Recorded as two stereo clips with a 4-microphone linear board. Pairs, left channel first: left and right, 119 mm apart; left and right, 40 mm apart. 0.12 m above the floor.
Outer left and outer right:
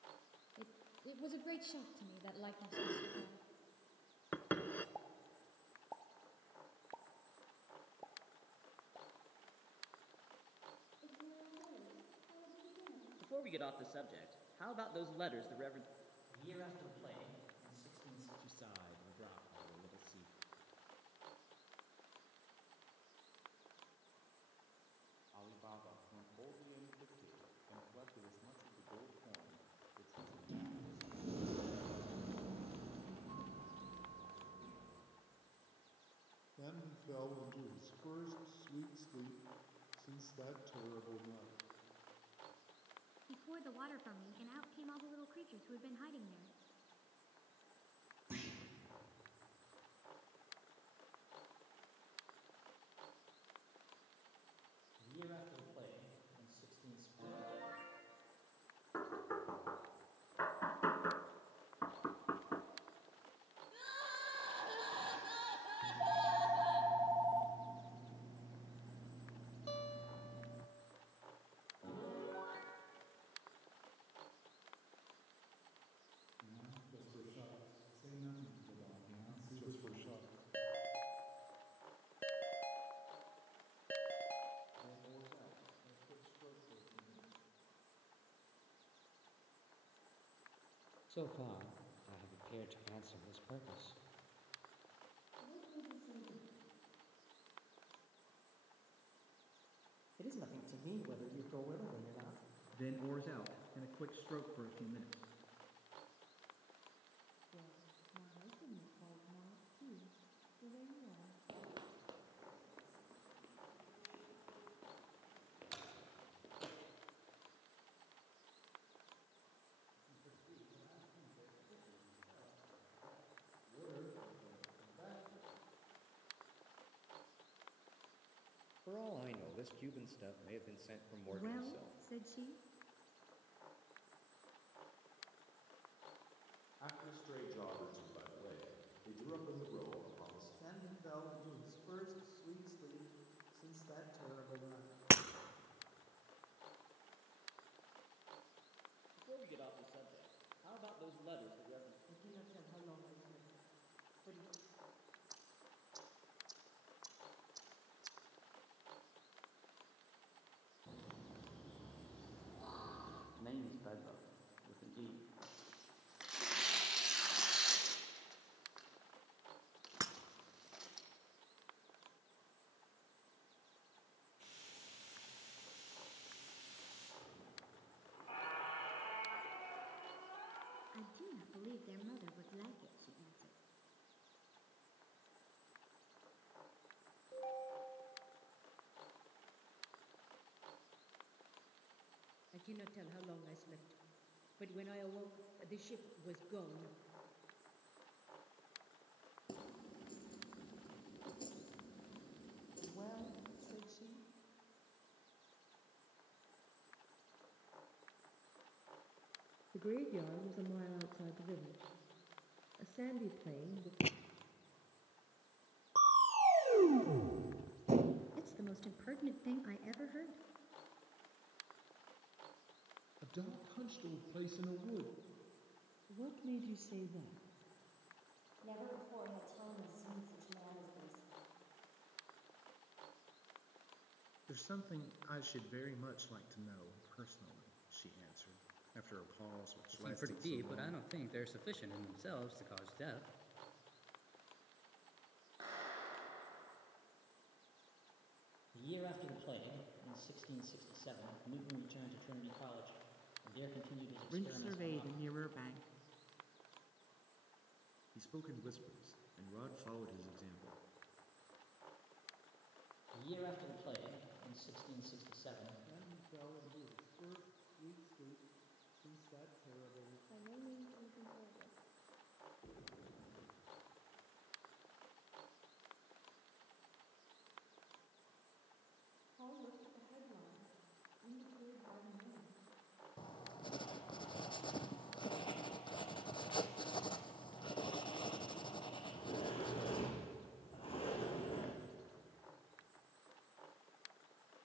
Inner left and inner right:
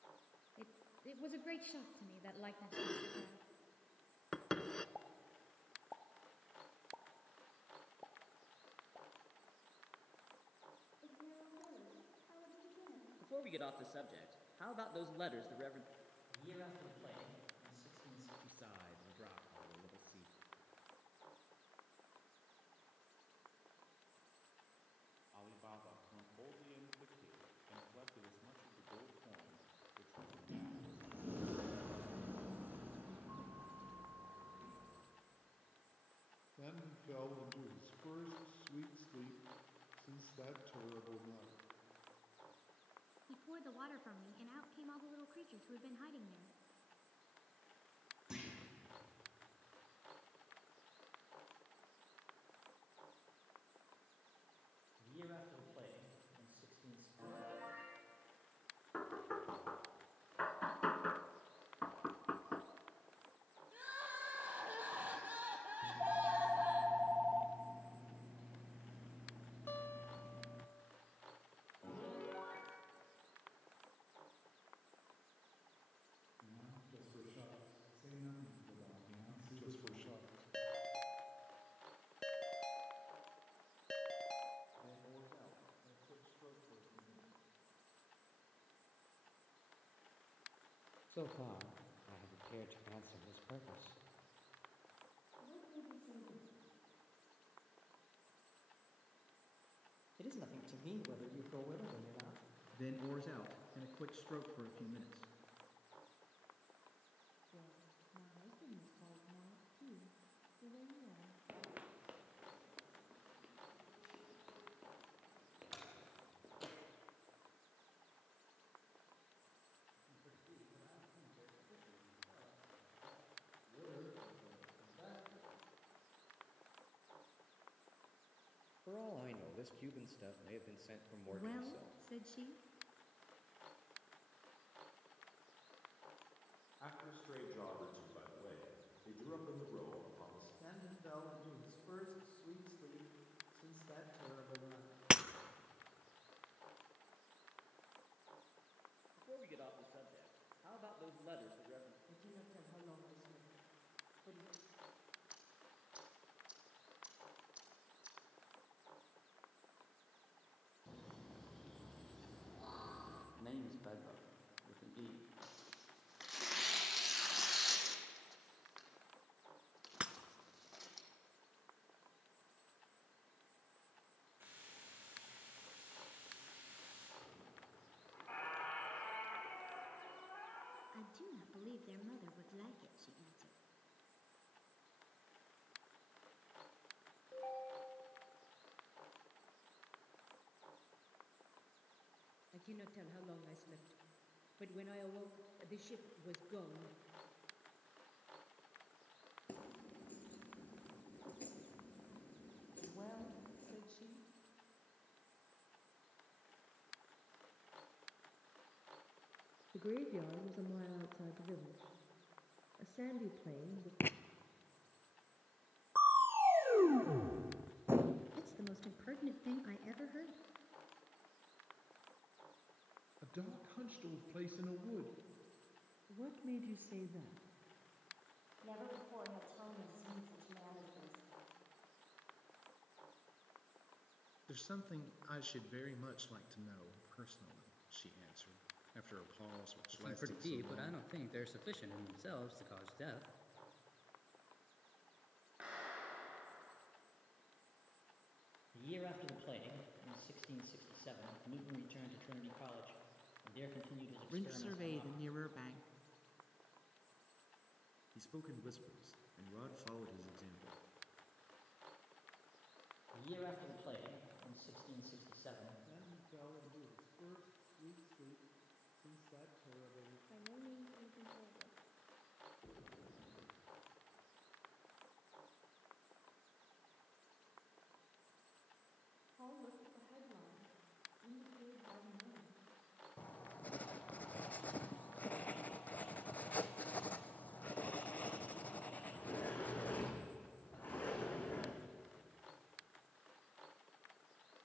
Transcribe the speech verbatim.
It, it was a great shock to me that likeness was there. Before we get off the subject, how about those letters the Reverend... The year after the plague, in sixteen sixty-five, the drop by the Little Sea. Ali Baba went boldly into the cave and collected as much of the gold coins which were in the bags. Then he fell into his first sweet sleep since that terrible night. He poured the water from me, and out came all the little creatures who had been hiding there. The year after the plague, in sixteen sixty-five. Just for shucks. Say nothing to the dog, Leon. See Just for shucks. They bore it out in a quick stroke for a few minutes. So far, I have appeared to answer his purpose. What made you say that? It is nothing to me whether you go willingly or not. Then oars out in a quick stroke for a few minutes. Well, my husband was called Mark, too. So there you are. You perceive that I think there's sufficient doubt about that. Words are closer than backwards. For all I know, this Cuban stuff may have been sent from Morgan well, himself. Well, said she. After a stray jog or two by the way, they drew up in the road upon the... Then he fell into his first sweet sleep since that terrible night. Before we get off the subject, how about those letters the Reverend... I do not tell how long I slept, but it... The name is Bedbug, with an E. I do not believe their mother would like it, she answered. I cannot tell how long I slept, but when I awoke, the ship was gone. Well, said she. The graveyard was a mile outside the village. A sandy plain with... It's the most impertinent thing I ever heard. A dark, hunched old place in a wood. What made you say that? Never before had Tony seen such land as this. There's something I should very much like to know, personally, she answered, after a pause which lasted pretty deep, so but I don't think they're sufficient in themselves to cause death. The year after the plague, in sixteen sixty-seven, Newton returned to Trinity College, and there continued his experiments. Wrench surveyed the nearer bank. He spoke in whispers, and Rod followed his example. The year after the plague, in sixteen sixty-seven, then he fell into his first sweet sleep since that terrible... By no means inconsolable. Paul looked at the headline, indicated by the man.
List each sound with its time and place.
0.6 s a woman speaking: 40° left (ahead or behind), 2 m
2.7 s dishes clattering: 15° left (ahead or behind), 0.8 m
5.0 s a pop: centre (ahead or behind), 1.1 m
11.0 s a woman speaking: 80° left, 8.5 m
13.2 s a man speaking: 5° right (ahead or behind), 1.8 m
16.3 s a man speaking: 5° right (ahead or behind), 8 m
18.4 s a man speaking: 45° right (ahead or behind), 2 m
25.3 s a man speaking: 30° right (ahead or behind), 3.5 m
30.2 s a sliding door: 55° right (ahead or behind), 3.5 m
36.6 s a man speaking: 35° left (ahead or behind), 3 m
43.3 s a woman speaking: 10° right (ahead or behind), 1.3 m
48.3 s a clunk: 20° right (ahead or behind), 9.5 m
55.0 s a man speaking: 45° right (ahead or behind), 6 m
57.2 s a piano: 65° right (ahead or behind), 4.5 m
58.9 s knocking: 20° left (ahead or behind), 0.8 m
63.7 s crying: 50° right (ahead or behind), 3.5 m
65.8 s a phone ringing: 35° right (ahead or behind), 1.4 m
69.7 s a guitar: 65° left (ahead or behind), 1.0 m
71.8 s a piano: 40° left (ahead or behind), 3 m
76.4 s a man speaking: 30° right (ahead or behind), 6.5 m
79.1 s a man speaking: 20° left (ahead or behind), 3.5 m
80.5 s a ringtone: 15° left (ahead or behind), 0.5 m
84.8 s a man speaking: 60° left (ahead or behind), 5.5 m
91.1 s a man speaking: 60° left (ahead or behind), 2.5 m
95.4 s a woman speaking: 55° left (ahead or behind), 9 m
100.2 s a man speaking: 20° right (ahead or behind), 4 m
102.7 s a man speaking: 15° left (ahead or behind), 1.8 m
107.5 s a woman speaking: 20° left (ahead or behind), 2.5 m
111.5 s footsteps: 45° right (ahead or behind), 0.9 m; by 116.7 s 15° right (ahead or behind), 5 m
115.7 s a door slam: 5° left (ahead or behind), 3.5 m
120.0 s a man speaking: 70° right (ahead or behind), 6.5 m
123.7 s a man speaking: 10° right (ahead or behind), 8 m
128.9 s a man speaking: centre (ahead or behind), 2.5 m
131.3 s a woman speaking: 20° left (ahead or behind), 1.3 m
136.8 s a man speaking: 40° left (ahead or behind), 7 m
140.6 s a man speaking: 35° left (ahead or behind), 6.5 m
145.1 s breaking glass: 25° right (ahead or behind), 0.6 m
149.2 s a man speaking: 55° right (ahead or behind), 2.5 m
152.1 s a woman speaking: 15° left (ahead or behind), 5 m
154.5 s ticking: 35° right (ahead or behind), 3 m
160.9 s laughter: 10° left (ahead or behind), 5 m
163.3 s a man speaking: 15° left (ahead or behind), 4.5 m
165.4 s tearing paper: 5° right (ahead or behind), 3 m
170.0 s breaking glass: 30° right (ahead or behind), 1.1 m
174.4 s frying: 75° right (ahead or behind), 8.5 m
177.2 s a squeak: 50° left (ahead or behind), 10 m
180.9 s a woman speaking: 15° right (ahead or behind), 1.9 m
187.3 s a ringtone: 50° left (ahead or behind), 7.5 m
192.5 s a woman speaking: centre (ahead or behind), 2 m
199.5 s keys jangling: 45° left (ahead or behind), 1.7 m
202.8 s a woman speaking: 30° left (ahead or behind), 4.5 m
209.7 s a woman speaking: 5° right (ahead or behind), 1.7 m
214.0 s writing: 65° left (ahead or behind), 0.5 m
215.9 s crushing: 75° right (ahead or behind), 1.2 m
218.4 s a woman speaking: centre (ahead or behind), 1.7 m
223.2 s a man speaking: 45° right (ahead or behind), 2 m
226.1 s a woman speaking: 55° right (ahead or behind), 2 m
228.6 s a woman speaking: 65° right (ahead or behind), 7 m
234.5 s a man speaking: 20° left (ahead or behind), 1.3 m
239.9 s a man speaking: centre (ahead or behind), 1.5 m
245.6 s a clap: 40° right (ahead or behind), 7.5 m
248.7 s a man speaking: 40° left (ahead or behind), 3 m
254.3 s a woman speaking: 15° left (ahead or behind), 1.1 m
258.1 s a man speaking: 10° right (ahead or behind), 1.8 m
263.1 s a man speaking: 50° left (ahead or behind), 5 m
265.9 s a man speaking: 25° left (ahead or behind), 2.5 m
270.3 s a woman speaking: 25° left (ahead or behind), 2 m
272.6 s a splash: 75° left (ahead or behind), 3 m
279.4 s a woman speaking: 55° right (ahead or behind), 5.5 m
283.2 s writing: 45° left (ahead or behind), 1.1 m
289.1 s a sliding door: 50° left (ahead or behind), 3.5 m